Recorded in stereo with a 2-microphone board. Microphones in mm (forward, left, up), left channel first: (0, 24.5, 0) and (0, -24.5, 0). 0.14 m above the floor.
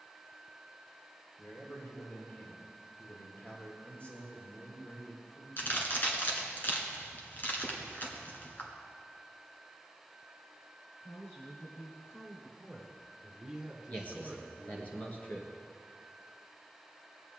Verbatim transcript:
Wherever he went in camp, he would encounter insult and many-braided preachers. How was your cooking? How was the pork? We have Yes, yes, yes. That is most true.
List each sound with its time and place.
1.4 s a man speaking: 40° left (ahead or behind), 4 m
5.6 s a crack: 40° left (ahead or behind), 1.8 m
11.0 s a woman speaking: 40° left (ahead or behind), 1.9 m
12.6 s a man speaking: 5° right (ahead or behind), 2 m
13.9 s a man speaking: 30° left (ahead or behind), 2 m